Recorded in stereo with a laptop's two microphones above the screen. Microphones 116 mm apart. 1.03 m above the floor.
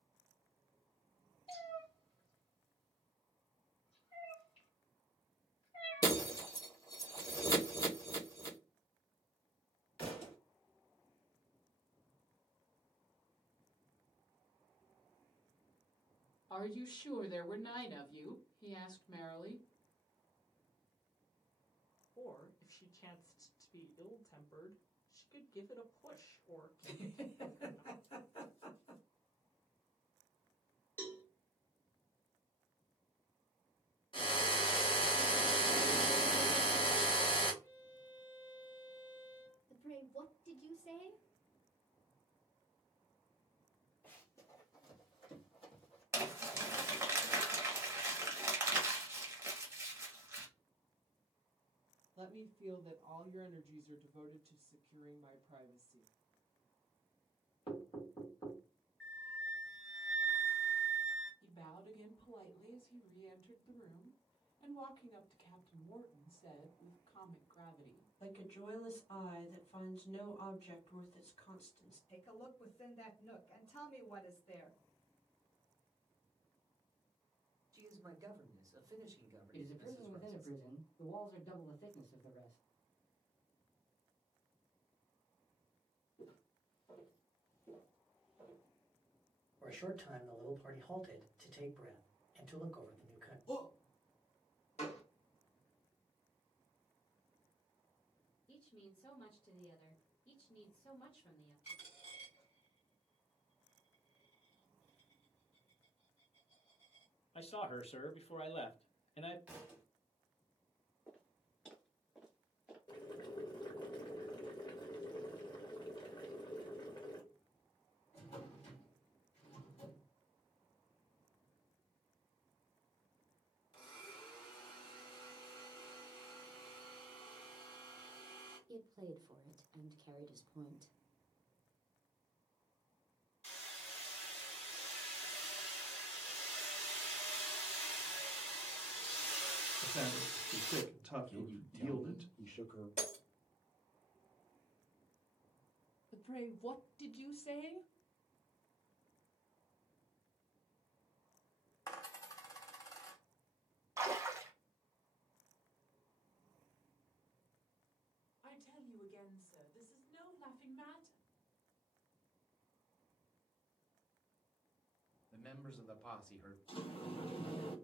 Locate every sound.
1.5 s a cat meowing: 55° left (ahead or behind), 1.4 m
6.0 s breaking glass: 30° left (ahead or behind), 1.3 m
10.0 s a thud: 60° left (ahead or behind), 1.7 m
16.5 s a woman speaking: 40° left (ahead or behind), 0.9 m
22.2 s a woman speaking: 30° left (ahead or behind), 0.8 m
26.8 s a giggle: 55° left (ahead or behind), 1.3 m
31.0 s a cowbell: 20° left (ahead or behind), 0.9 m
34.1 s a drill: 50° left (ahead or behind), 0.7 m
37.6 s a violin: 20° left (ahead or behind), 0.8 m
39.7 s a woman speaking: 80° left, 1.5 m
44.0 s running footsteps: 15° left (ahead or behind), 1.1 m; by 46.0 s 60° left (ahead or behind), 1.9 m
46.1 s crumpling: 20° right (ahead or behind), 0.8 m
52.2 s a woman speaking: 60° right (ahead or behind), 0.5 m
57.7 s knocking: 55° left (ahead or behind), 1.7 m
59.0 s a flute: centre (ahead or behind), 1.0 m
61.4 s a woman speaking: 55° left (ahead or behind), 1.7 m
68.2 s a woman speaking: 70° left (ahead or behind), 2 m
72.1 s a woman speaking: 75° left (ahead or behind), 1.4 m
77.7 s a man speaking: 30° right (ahead or behind), 0.8 m
79.5 s a man speaking: 65° left (ahead or behind), 1.5 m
86.2 s footsteps: 60° left (ahead or behind), 1.9 m; by 88.7 s 25° right (ahead or behind), 1.1 m
89.6 s a man speaking: 5° right (ahead or behind), 0.8 m
93.5 s a shout: 50° left (ahead or behind), 0.7 m
94.8 s a gunshot: 75° left (ahead or behind), 0.9 m
98.5 s a woman speaking: 50° left (ahead or behind), 1.0 m
101.7 s a dropped coin: 70° left (ahead or behind), 1.4 m
107.3 s a man speaking: 65° left (ahead or behind), 0.6 m
109.5 s a thud: 15° right (ahead or behind), 0.8 m
111.1 s footsteps: 15° left (ahead or behind), 1.1 m; by 112.8 s 10° right (ahead or behind), 1.1 m
112.9 s boiling: 40° left (ahead or behind), 0.9 m
118.1 s a drawer: 70° left (ahead or behind), 1.9 m
123.7 s a blender: 50° left (ahead or behind), 1.3 m
128.7 s a woman speaking: 35° right (ahead or behind), 0.6 m
133.4 s hammering: 70° left (ahead or behind), 2 m
139.8 s a man speaking: 10° right (ahead or behind), 0.5 m
141.3 s a man speaking: 80° left, 1.3 m
143.0 s breaking glass: 75° left (ahead or behind), 1.2 m
146.1 s a woman speaking: 60° left (ahead or behind), 0.5 m
151.9 s a dropped coin: 30° left (ahead or behind), 0.6 m
154.0 s a splash: 25° right (ahead or behind), 0.5 m
158.4 s a woman speaking: 50° left (ahead or behind), 1.1 m
165.3 s a man speaking: 10° left (ahead or behind), 0.8 m
166.7 s a sliding door: 55° left (ahead or behind), 0.5 m